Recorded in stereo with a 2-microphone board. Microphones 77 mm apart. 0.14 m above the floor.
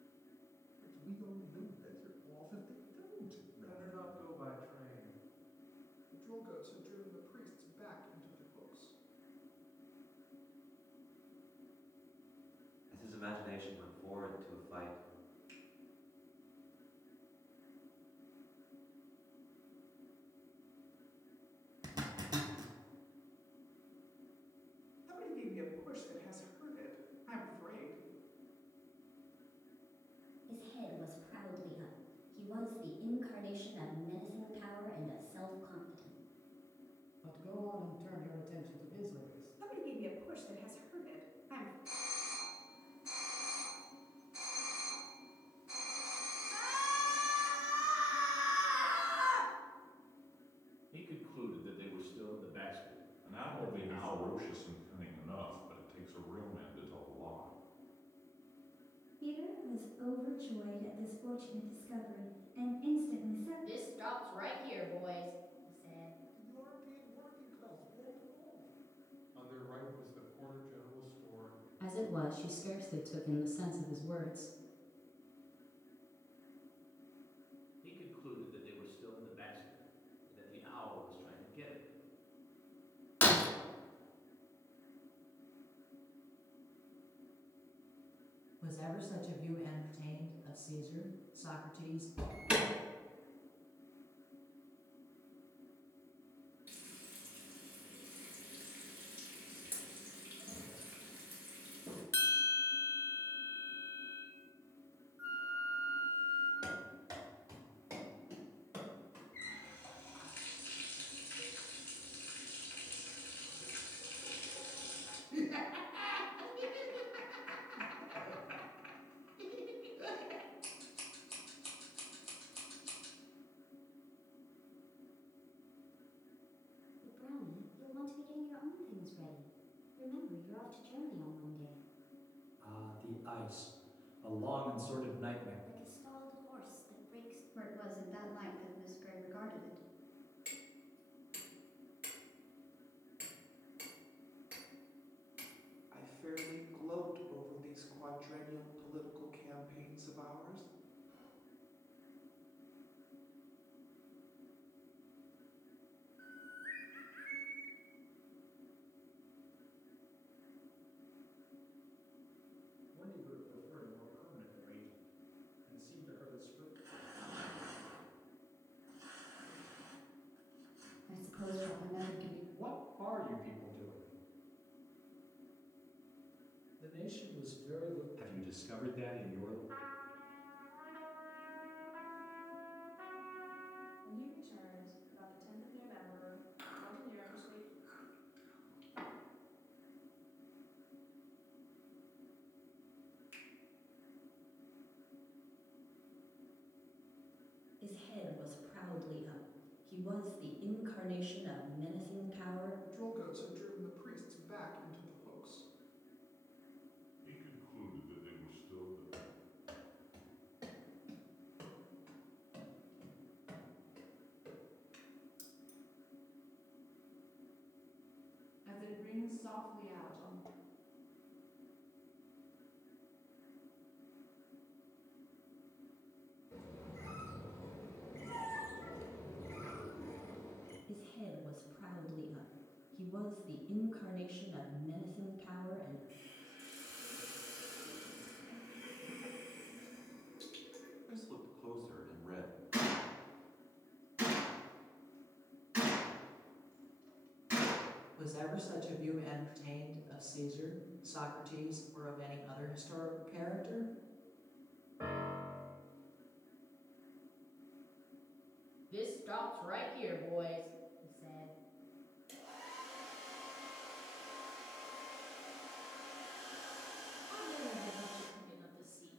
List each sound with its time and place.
0.8 s a man speaking: 20° right (ahead or behind), 1.2 m
3.7 s a man speaking: 20° right (ahead or behind), 1.7 m
6.1 s a woman speaking: 20° left (ahead or behind), 1.1 m
12.9 s a man speaking: 35° right (ahead or behind), 1.9 m
15.5 s a finger snap: 40° right (ahead or behind), 1.8 m
21.8 s a zipper: 65° right (ahead or behind), 0.7 m
25.1 s a woman speaking: centre (ahead or behind), 1.8 m
30.5 s a woman speaking: 45° right (ahead or behind), 2.0 m
37.2 s a man speaking: 10° left (ahead or behind), 1.2 m
39.6 s a woman speaking: 25° right (ahead or behind), 1.3 m
41.9 s a doorbell: 15° right (ahead or behind), 2.0 m
46.5 s a shout: 25° right (ahead or behind), 1.9 m
50.9 s a man speaking: 50° right (ahead or behind), 1.9 m
53.2 s a man speaking: 20° right (ahead or behind), 1.5 m
59.2 s a woman speaking: 20° right (ahead or behind), 1.7 m
63.6 s a woman speaking: 20° right (ahead or behind), 1.6 m
66.3 s a man speaking: 10° right (ahead or behind), 1.8 m
69.3 s a man speaking: 20° right (ahead or behind), 1.8 m
71.8 s a woman speaking: 20° left (ahead or behind), 1.2 m
77.8 s a man speaking: 20° left (ahead or behind), 1.4 m
83.2 s breaking glass: 30° left (ahead or behind), 0.5 m
88.6 s a woman speaking: 30° left (ahead or behind), 1.2 m
92.2 s an alarm: 20° right (ahead or behind), 1.8 m
96.7 s frying: 25° right (ahead or behind), 1.3 m
102.1 s a bell: 40° left (ahead or behind), 0.6 m
105.2 s a flute: 25° right (ahead or behind), 1.1 m
106.6 s running footsteps: 65° right (ahead or behind), 1.4 m; by 109.2 s 30° right (ahead or behind), 3 m
109.3 s a running tap: 30° left (ahead or behind), 0.8 m
115.3 s laughter: 20° right (ahead or behind), 1.5 m
120.6 s scissors: centre (ahead or behind), 1.9 m
127.0 s a woman speaking: 20° left (ahead or behind), 1.2 m
132.6 s a man speaking: 25° right (ahead or behind), 1.3 m
135.7 s a woman speaking: 25° right (ahead or behind), 1.2 m
137.6 s a woman speaking: 15° left (ahead or behind), 1.7 m
140.4 s hammering: 20° right (ahead or behind), 1.8 m
145.9 s a woman speaking: 20° right (ahead or behind), 1.1 m
151.1 s whispering: 25° right (ahead or behind), 1.3 m
156.2 s a bird: 35° left (ahead or behind), 0.9 m
162.9 s a man speaking: 40° right (ahead or behind), 1.9 m
166.8 s tearing paper: 40° right (ahead or behind), 1.2 m
171.1 s a woman speaking: 50° right (ahead or behind), 1.6 m
172.5 s a man speaking: 30° right (ahead or behind), 1.2 m
176.8 s a man speaking: 5° left (ahead or behind), 1.8 m
178.2 s a man speaking: 5° right (ahead or behind), 1.1 m
179.7 s a trumpet: 35° right (ahead or behind), 0.8 m
184.0 s a woman speaking: 40° right (ahead or behind), 1.8 m
186.6 s chewing: 30° right (ahead or behind), 1.6 m
193.3 s a finger snap: 30° right (ahead or behind), 1.4 m
197.8 s a woman speaking: 15° right (ahead or behind), 1.7 m
202.8 s a woman speaking: 15° left (ahead or behind), 1.0 m
207.2 s a man speaking: 30° right (ahead or behind), 2.0 m
209.1 s running footsteps: 85° right, 1.1 m; by 215.0 s 10° right (ahead or behind), 3 m
215.4 s keys jangling: 40° right (ahead or behind), 1.0 m
218.7 s a woman speaking: 10° left (ahead or behind), 1.8 m
220.4 s tapping: 55° left (ahead or behind), 0.7 m
226.5 s a squeak: 35° left (ahead or behind), 0.6 m
230.9 s a woman speaking: 15° left (ahead or behind), 1.4 m
236.1 s a hiss: centre (ahead or behind), 2.0 m
241.1 s a man speaking: 10° right (ahead or behind), 1.2 m
242.7 s a gunshot: 25° right (ahead or behind), 1.2 m
248.2 s a woman speaking: 15° right (ahead or behind), 1.1 m
255.0 s a piano: 35° right (ahead or behind), 1.2 m
258.9 s a woman speaking: 20° left (ahead or behind), 1.2 m
262.3 s a hair dryer: 5° right (ahead or behind), 1.4 m
267.3 s a woman speaking: 35° right (ahead or behind), 1.3 m